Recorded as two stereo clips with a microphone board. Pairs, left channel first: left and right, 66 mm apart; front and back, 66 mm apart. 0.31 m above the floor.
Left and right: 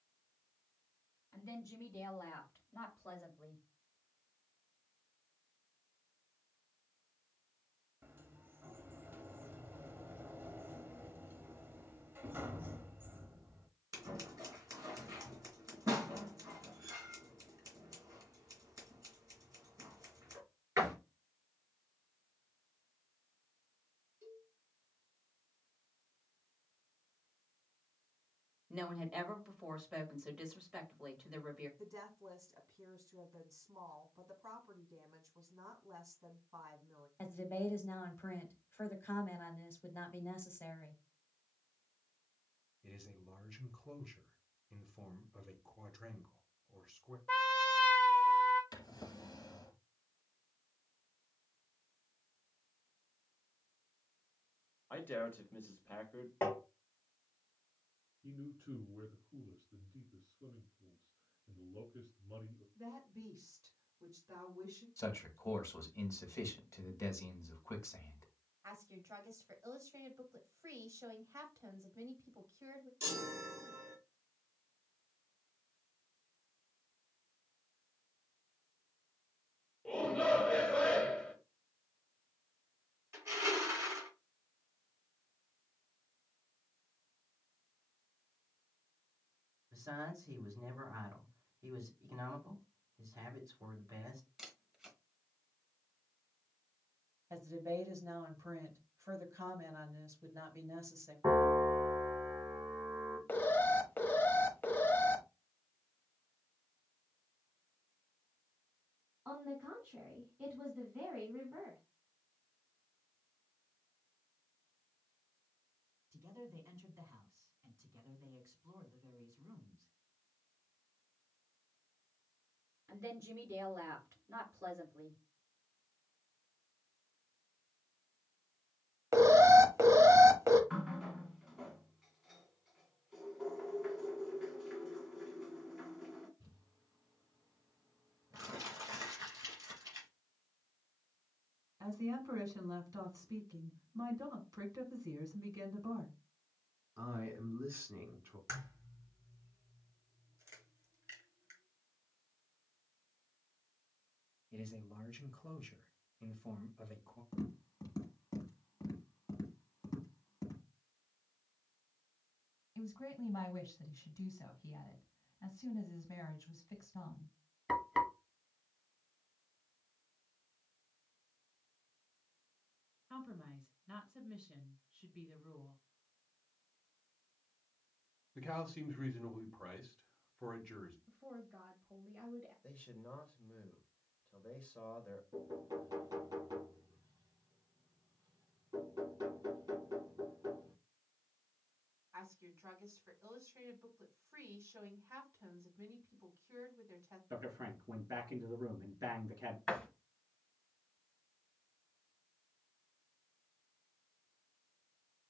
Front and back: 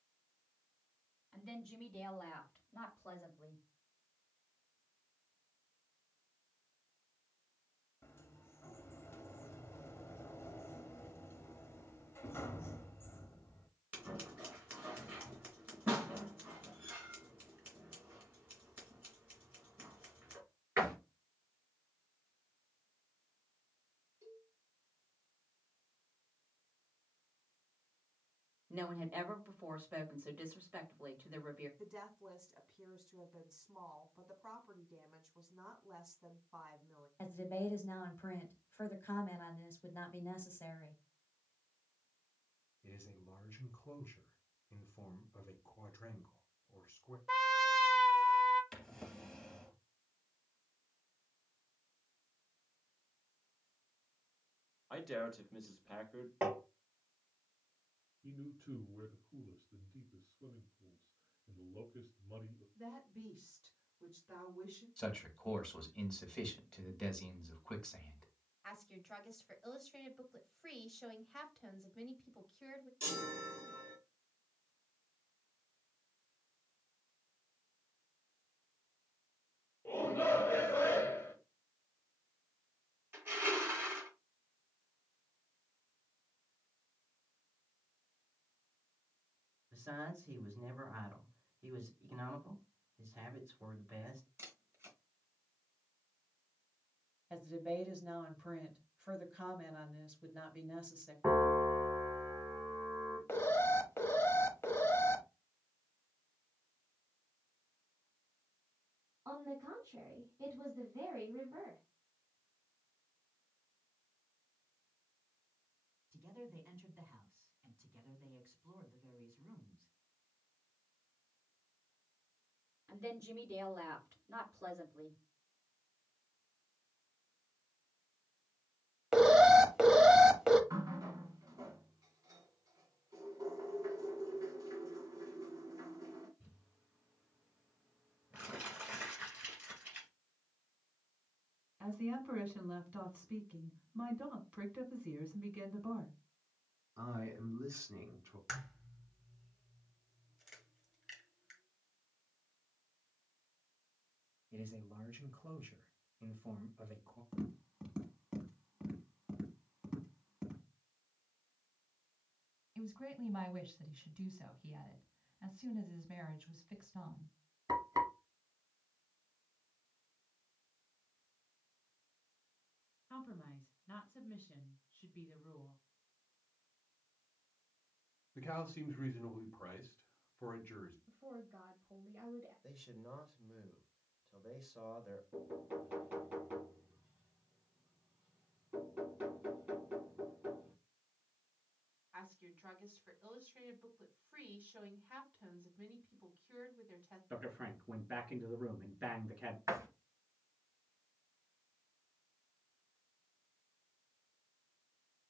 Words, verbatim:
And then Jimmie Dale laughed, not pleasantly. No one had ever before spoken so disrespectfully to their revered. The death list appears to have been small, but the property damage was not less than five million dollars. As the debate is now in print, further comment on this would not be necessary. It is a large enclosure in the form of a quadrangle or square. I doubt if Missus Packard... He knew, too, where the coolest and deepest swimming pools in the locust muddy... That beast, which thou wishest... Such recourse was insufficient to the Desians of Quicksand. Ask your druggist for illustrated booklet free showing halftones of many people cured with... Besides, he was never idle. He was economical. His habits were the best. As the debate is now in print, further comment on this would not be necessary. On the contrary, it was the very reverse. Together they entered the house, and together they explored the various rooms. And then Jimmie Dale laughed, not pleasantly. As the apparition left off speaking, my dog pricked up his ears and began to bark. I am listening to... It is a large enclosure in the form of a... It was greatly my wish that he should do so, he added, as soon as his marriage was fixed on. Compromise, not submission, should be the rule. The cow seems reasonably priced for a Jersey. Before God, Polly, I would... They should not move till they saw their... Ask your druggist for illustrated booklet free showing halftones of many people cured with their test... Doctor Frank went back into the room and banged the cabinet.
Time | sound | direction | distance
1.3 | a woman speaking | 95° left | 1.7 m
8.0 | a sliding door | 40° right | 0.6 m
13.9 | scissors | 120° right | 3 m
20.8 | a door slam | 130° right | 3.5 m
24.2 | a cowbell | 140° right | 2.5 m
28.7 | a woman speaking | 160° right | 1.6 m
31.8 | a woman speaking | 105° right | 2.5 m
37.2 | a woman speaking | 45° left | 1.4 m
42.8 | a man speaking | 5° left | 1.0 m
47.3 | a trumpet | 115° left | 1.4 m
48.7 | a drawer | 85° left | 1.4 m
54.9 | a man speaking | 90° left | 1.4 m
56.4 | tapping | 125° left | 1.8 m
58.2 | a man speaking | 145° right | 3.5 m
62.8 | a woman speaking | 125° right | 3 m
65.0 | a man speaking | 75° left | 1.6 m
68.6 | a woman speaking | 85° right | 1.3 m
73.0 | a chime | 130° right | 3.5 m
79.8 | a shout | 20° left | 1.2 m
83.1 | crushing | 135° right | 3 m
89.7 | a man speaking | 125° right | 4 m
94.4 | a camera shutter | 170° right | 1.3 m
97.3 | a woman speaking | 115° right | 2 m
101.2 | a piano | 120° right | 1.9 m
103.3 | an alarm | 35° left | 0.8 m
109.2 | a woman speaking | 150° right | 2 m
116.1 | a man speaking | 130° right | 3.5 m
122.9 | a woman speaking | 135° right | 3.5 m
129.1 | an alarm | 105° right | 0.8 m
130.7 | a running tap | 175° right | 1.6 m
136.4 | crumpling | 120° right | 3 m
141.8 | a woman speaking | 115° right | 2 m
147.0 | a man speaking | 145° right | 2.5 m
148.5 | a crack | 95° right | 1.9 m
154.5 | a man speaking | 155° left | 1.1 m
157.3 | tapping | 105° left | 1.2 m
162.8 | a woman speaking | 110° left | 1.9 m
167.7 | frying | 170° right | 1.9 m
173.1 | a woman speaking | 25° right | 1.6 m
178.3 | a man speaking | 15° left | 1.0 m
181.1 | a woman speaking | 150° right | 1.3 m
182.6 | a man speaking | 100° left | 1.2 m
185.3 | knocking | 120° right | 4.5 m
192.1 | a woman speaking | 125° right | 2 m
197.3 | a man speaking | 110° right | 3.5 m
199.7 | a door slam | 160° left | 1.0 m